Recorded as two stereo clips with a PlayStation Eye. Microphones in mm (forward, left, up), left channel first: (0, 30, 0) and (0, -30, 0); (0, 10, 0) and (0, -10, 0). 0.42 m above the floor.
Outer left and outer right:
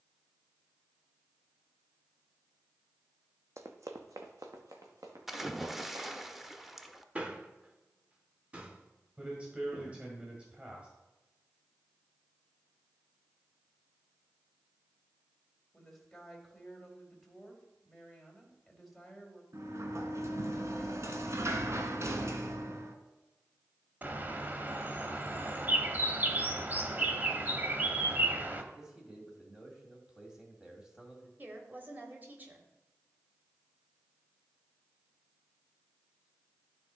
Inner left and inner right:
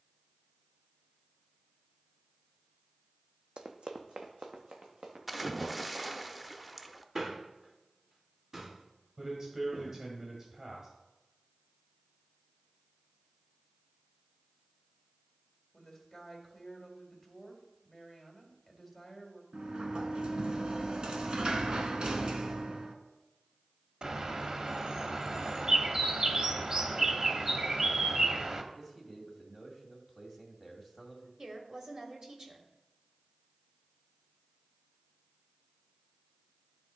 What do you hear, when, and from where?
3.6 s running footsteps: 55° right (ahead or behind), 0.8 m; by 6.3 s 80° right, 3 m
5.3 s a splash: 5° right (ahead or behind), 0.5 m
7.2 s a man speaking: 25° right (ahead or behind), 0.9 m
9.2 s a man speaking: 20° right (ahead or behind), 1.8 m
15.7 s a woman speaking: 5° left (ahead or behind), 2.0 m
19.5 s a sliding door: 55° right (ahead or behind), 1.0 m
24.0 s a bird: 35° right (ahead or behind), 0.8 m
28.7 s a man speaking: 10° right (ahead or behind), 2 m
31.4 s a woman speaking: 35° right (ahead or behind), 1.5 m